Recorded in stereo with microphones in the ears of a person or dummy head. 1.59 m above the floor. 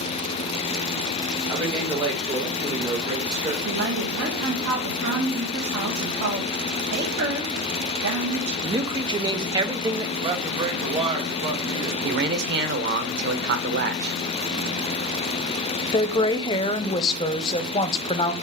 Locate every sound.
1.5 s a man speaking: 20° right (ahead or behind), 2.5 m; by 3.5 s 30° right (ahead or behind), 1.3 m
3.6 s a woman speaking: 65° right (ahead or behind), 1.8 m
8.6 s a man speaking: 20° right (ahead or behind), 0.7 m
10.2 s a man speaking: 25° right (ahead or behind), 1.0 m
12.0 s a man speaking: 60° right (ahead or behind), 1.0 m
15.9 s a woman speaking: 25° left (ahead or behind), 0.6 m